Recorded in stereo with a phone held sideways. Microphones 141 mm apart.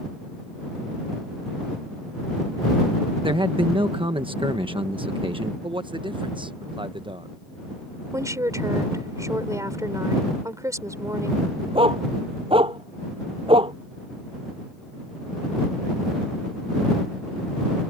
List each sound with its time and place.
3.2 s a man speaking: 35° right (ahead or behind)
5.6 s a man speaking: 35° right (ahead or behind)
8.1 s a woman speaking: 20° right (ahead or behind)
11.8 s a dog barking: 40° right (ahead or behind)